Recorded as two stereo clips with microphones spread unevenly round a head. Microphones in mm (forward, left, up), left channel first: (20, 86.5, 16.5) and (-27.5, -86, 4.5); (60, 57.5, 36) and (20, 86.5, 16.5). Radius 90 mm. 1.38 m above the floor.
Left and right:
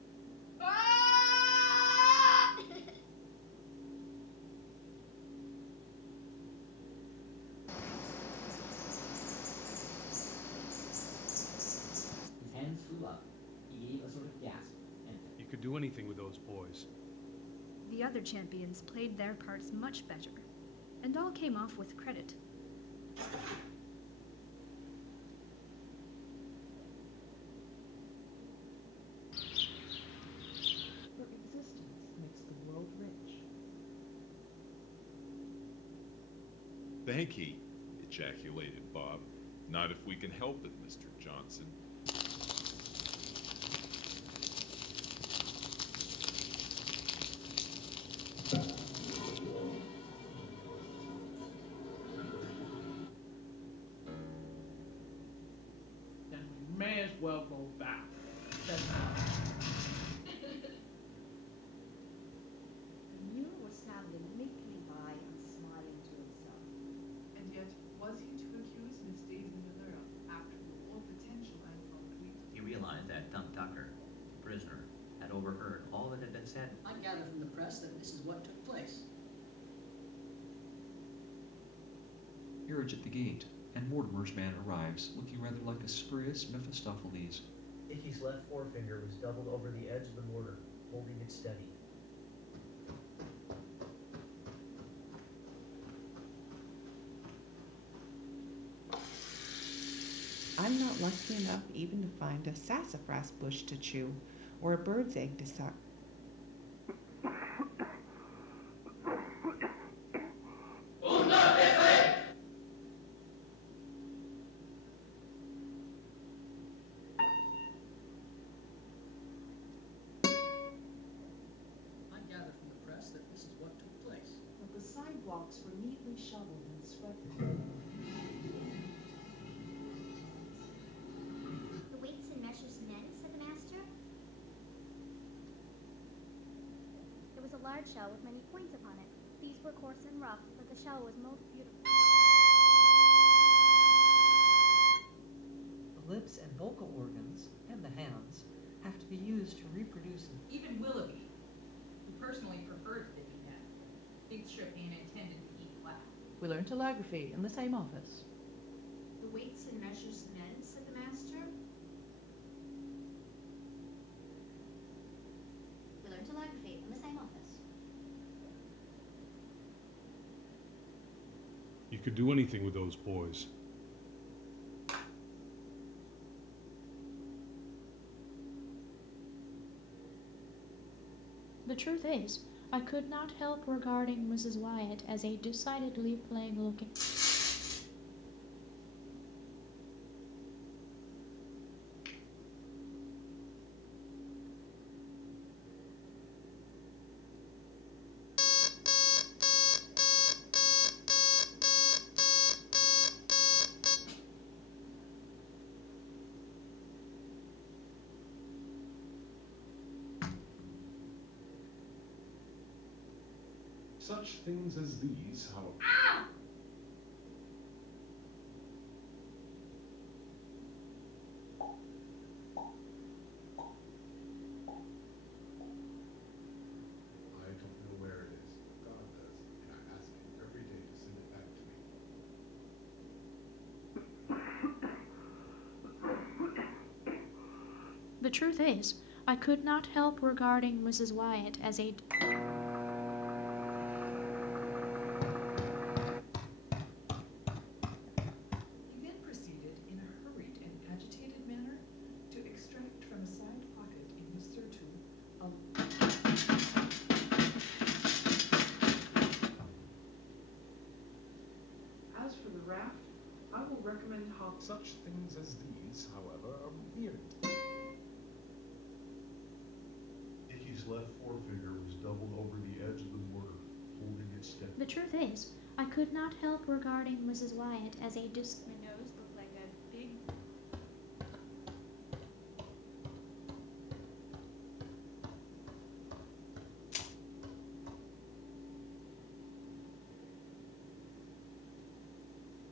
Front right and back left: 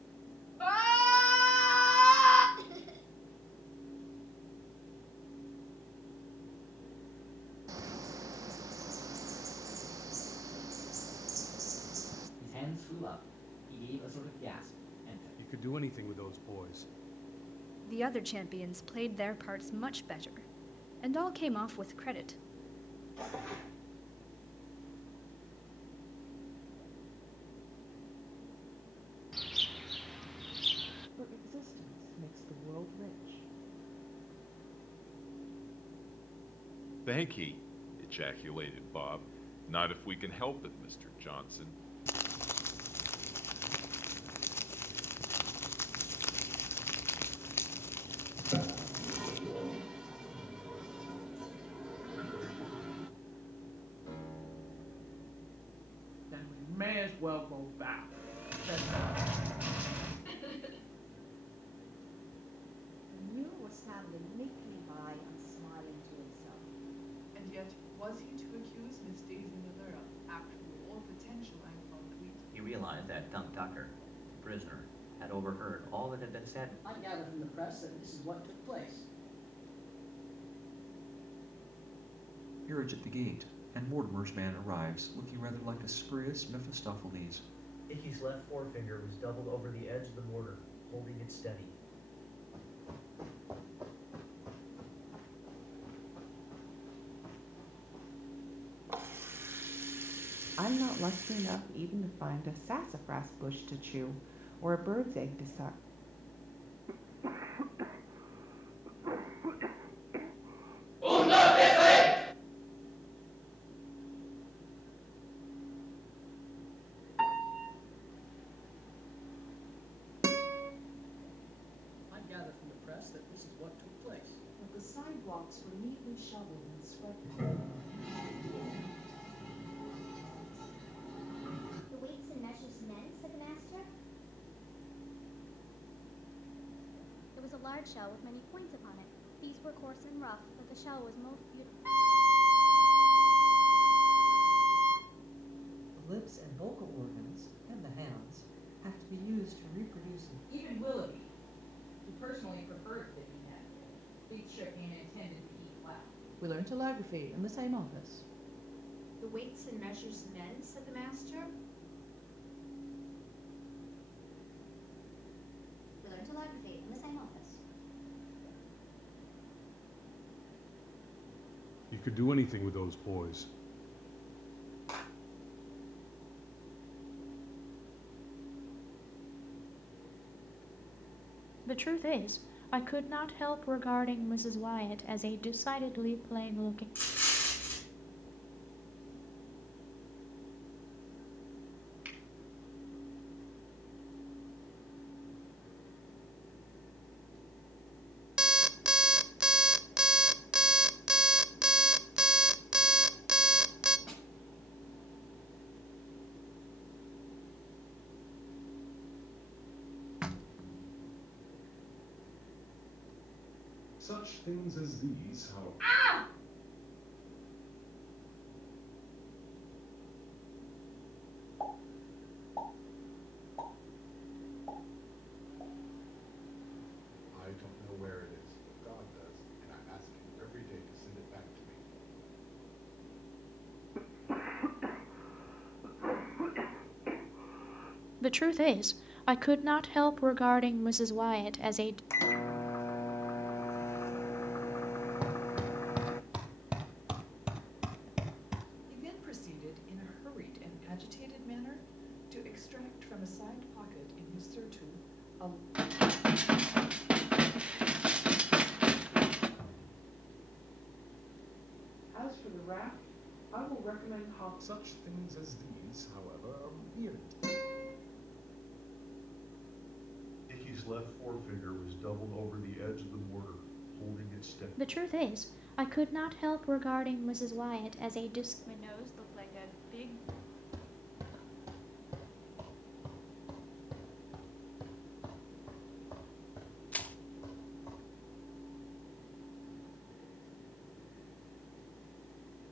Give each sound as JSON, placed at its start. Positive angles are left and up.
{"t": 0.6, "sound": "a shout", "azimuth_deg": 30, "distance_m": 8.0}
{"t": 2.6, "sound": "laughter", "azimuth_deg": 155, "distance_m": 1.9}
{"t": 7.7, "sound": "a bird", "azimuth_deg": 150, "distance_m": 0.6}
{"t": 12.4, "sound": "a man speaking", "azimuth_deg": 15, "distance_m": 4.5}
{"t": 15.4, "sound": "a man speaking", "azimuth_deg": -20, "distance_m": 0.7}
{"t": 17.9, "sound": "a woman speaking", "azimuth_deg": 55, "distance_m": 0.9}
{"t": 23.2, "sound": "tearing paper", "azimuth_deg": -120, "distance_m": 2.0}
{"t": 29.3, "sound": "a bird", "azimuth_deg": 55, "distance_m": 0.6}
{"t": 31.2, "sound": "a woman speaking", "azimuth_deg": 110, "distance_m": 1.1}
{"t": 37.1, "sound": "a man speaking", "azimuth_deg": 25, "distance_m": 1.0}
{"t": 42.1, "sound": "crumpling", "azimuth_deg": 10, "distance_m": 0.6}
{"t": 48.4, "sound": "a toilet flushing", "azimuth_deg": 45, "distance_m": 1.0}
{"t": 54.1, "sound": "a guitar", "azimuth_deg": -45, "distance_m": 4.5}
{"t": 56.3, "sound": "a woman speaking", "azimuth_deg": 125, "distance_m": 1.9}
{"t": 58.1, "sound": "an explosion", "azimuth_deg": 85, "distance_m": 8.5}
{"t": 60.2, "sound": "laughter", "azimuth_deg": 15, "distance_m": 6.5}
{"t": 63.1, "sound": "a woman speaking", "azimuth_deg": 115, "distance_m": 2.0}
{"t": 67.3, "sound": "a woman speaking", "azimuth_deg": 60, "distance_m": 6.0}
{"t": 72.5, "sound": "a man speaking", "azimuth_deg": 90, "distance_m": 3.5}
{"t": 76.8, "sound": "a man speaking", "azimuth_deg": -115, "distance_m": 4.5}
{"t": 82.7, "sound": "a man speaking", "azimuth_deg": 125, "distance_m": 1.9}
{"t": 87.9, "sound": "a man speaking", "azimuth_deg": 5, "distance_m": 6.0}
{"t": 92.5, "sound": "running footsteps", "azimuth_deg": -140, "distance_m": 3.5}
{"t": 98.9, "sound": "a running tap", "azimuth_deg": 95, "distance_m": 1.1}
{"t": 100.6, "sound": "a woman speaking", "azimuth_deg": -155, "distance_m": 1.0}
{"t": 106.9, "sound": "a cough", "azimuth_deg": 180, "distance_m": 0.8}
{"t": 111.0, "sound": "a shout", "azimuth_deg": 50, "distance_m": 1.1}
{"t": 117.2, "sound": "a piano", "azimuth_deg": 45, "distance_m": 9.5}
{"t": 120.2, "sound": "a guitar", "azimuth_deg": 145, "distance_m": 0.8}
{"t": 122.1, "sound": "a man speaking", "azimuth_deg": 95, "distance_m": 5.0}
{"t": 124.6, "sound": "a woman speaking", "azimuth_deg": -10, "distance_m": 5.0}
{"t": 127.2, "sound": "a toilet flushing", "azimuth_deg": 45, "distance_m": 10.0}
{"t": 131.9, "sound": "a woman speaking", "azimuth_deg": -95, "distance_m": 3.0}
{"t": 137.4, "sound": "a woman speaking", "azimuth_deg": -30, "distance_m": 0.9}
{"t": 141.8, "sound": "a violin", "azimuth_deg": -130, "distance_m": 0.6}
{"t": 146.0, "sound": "a man speaking", "azimuth_deg": 170, "distance_m": 1.9}
{"t": 150.5, "sound": "a woman speaking", "azimuth_deg": -90, "distance_m": 4.5}
{"t": 156.4, "sound": "a woman speaking", "azimuth_deg": 175, "distance_m": 0.9}
{"t": 159.2, "sound": "a woman speaking", "azimuth_deg": 75, "distance_m": 6.0}
{"t": 166.0, "sound": "a woman speaking", "azimuth_deg": -20, "distance_m": 4.0}
{"t": 171.9, "sound": "a man speaking", "azimuth_deg": -60, "distance_m": 0.8}
{"t": 174.9, "sound": "a clap", "azimuth_deg": -95, "distance_m": 3.0}
{"t": 181.7, "sound": "a woman speaking", "azimuth_deg": 10, "distance_m": 1.1}
{"t": 186.9, "sound": "an explosion", "azimuth_deg": 5, "distance_m": 6.5}
{"t": 192.1, "sound": "a finger snap", "azimuth_deg": 85, "distance_m": 7.0}
{"t": 198.4, "sound": "an alarm clock", "azimuth_deg": 45, "distance_m": 0.6}
{"t": 204.1, "sound": "a snare drum", "azimuth_deg": 45, "distance_m": 7.0}
{"t": 210.2, "sound": "knocking", "azimuth_deg": 65, "distance_m": 1.2}
{"t": 214.0, "sound": "a man speaking", "azimuth_deg": -45, "distance_m": 5.5}
{"t": 215.8, "sound": "a shout", "azimuth_deg": 40, "distance_m": 8.5}
{"t": 221.6, "sound": "a pop", "azimuth_deg": 35, "distance_m": 7.0}
{"t": 227.3, "sound": "a man speaking", "azimuth_deg": 70, "distance_m": 6.0}
{"t": 233.9, "sound": "a cough", "azimuth_deg": 55, "distance_m": 2.0}
{"t": 238.2, "sound": "a woman speaking", "azimuth_deg": 70, "distance_m": 0.8}
{"t": 242.1, "sound": "a microwave", "azimuth_deg": -25, "distance_m": 0.5}
{"t": 245.2, "sound": "footsteps", "azimuth_deg": 70, "distance_m": 2.5}
{"t": 248.9, "sound": "a woman speaking", "azimuth_deg": 60, "distance_m": 5.0}
{"t": 255.8, "sound": "dishes clattering", "azimuth_deg": 70, "distance_m": 1.1}
{"t": 259.6, "sound": "a cupboard door", "azimuth_deg": 10, "distance_m": 2.5}
{"t": 262.1, "sound": "a woman speaking", "azimuth_deg": -80, "distance_m": 3.5}
{"t": 264.6, "sound": "a man speaking", "azimuth_deg": 150, "distance_m": 2.0}
{"t": 267.4, "sound": "a guitar", "azimuth_deg": -45, "distance_m": 5.5}
{"t": 270.5, "sound": "a man speaking", "azimuth_deg": 20, "distance_m": 5.5}
{"t": 274.8, "sound": "a woman speaking", "azimuth_deg": 80, "distance_m": 1.0}
{"t": 278.7, "sound": "a woman speaking", "azimuth_deg": 30, "distance_m": 2.5}
{"t": 280.3, "sound": "footsteps", "azimuth_deg": 170, "distance_m": 2.0}
{"t": 286.9, "sound": "crushing", "azimuth_deg": 20, "distance_m": 0.7}